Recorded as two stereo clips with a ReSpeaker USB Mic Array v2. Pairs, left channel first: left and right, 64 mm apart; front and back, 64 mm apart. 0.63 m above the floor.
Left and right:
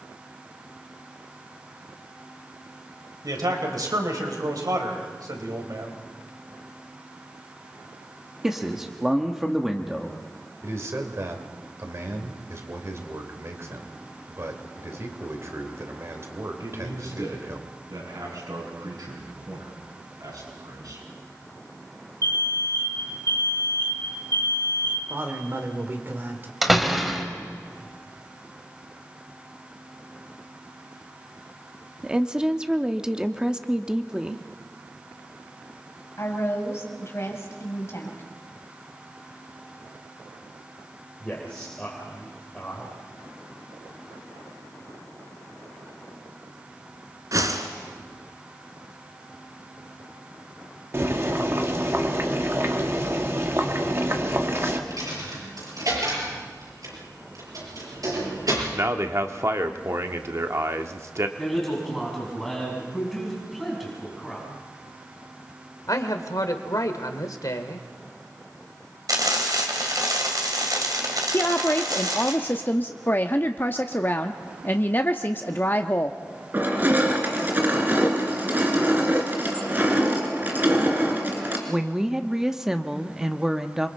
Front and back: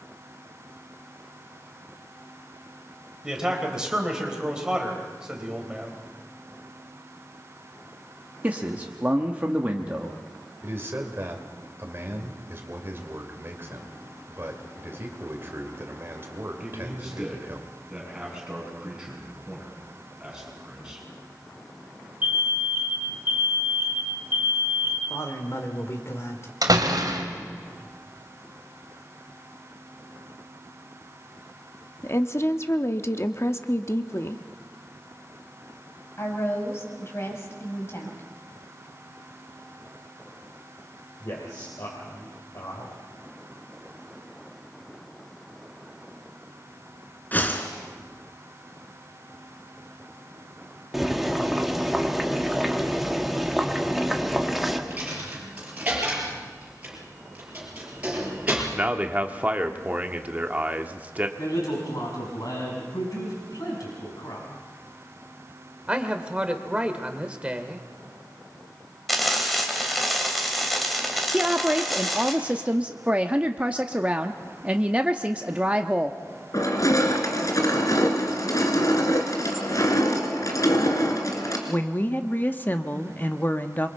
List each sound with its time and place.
3.2 s a man speaking: 100° right, 4 m
8.4 s a man speaking: 165° right, 1.2 m
10.6 s a man speaking: 130° right, 2.5 m
16.6 s a man speaking: 100° right, 6.5 m
22.2 s an alarm: 120° left, 3.5 m
25.1 s a man speaking: 40° right, 2.5 m
26.6 s a door slam: straight behind, 2 m
32.0 s a woman speaking: 15° right, 0.8 m
36.2 s a woman speaking: 45° left, 4.5 m
41.2 s a man speaking: 20° left, 3.5 m
47.3 s a whoosh: 60° right, 1.8 m
50.9 s boiling: 95° right, 1.4 m
54.9 s a dropped coin: 110° right, 6 m
58.7 s a man speaking: 120° right, 1.3 m
61.4 s a man speaking: 5° left, 6.5 m
65.9 s a man speaking: 110° left, 1.8 m
69.1 s frying: 90° right, 3 m
71.3 s a woman speaking: 120° left, 0.7 m
76.5 s crushing: 30° right, 2.5 m
81.7 s a woman speaking: 15° right, 0.9 m